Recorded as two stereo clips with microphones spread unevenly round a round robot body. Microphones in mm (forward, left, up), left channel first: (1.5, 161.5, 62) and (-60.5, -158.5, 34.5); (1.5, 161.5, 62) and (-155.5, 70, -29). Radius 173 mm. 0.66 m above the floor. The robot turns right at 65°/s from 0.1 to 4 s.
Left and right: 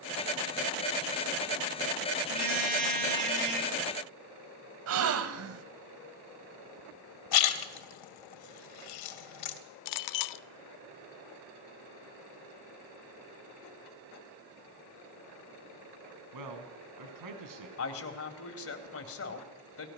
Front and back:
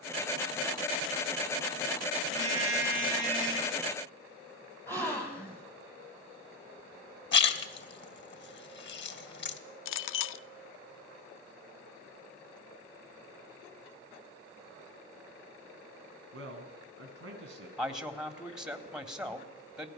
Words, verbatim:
Well, I've tried to say. I shall have to accept myself that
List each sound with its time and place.
2.3 s a car horn: 150° right, 10 m; by 3.7 s 60° right, 10 m
4.9 s a gasp: 50° right, 1.5 m
7.3 s a splash: 55° left, 2 m
9.8 s a clink: 45° left, 0.6 m
16.3 s a man speaking: 130° right, 5 m
17.8 s a man speaking: 130° left, 4 m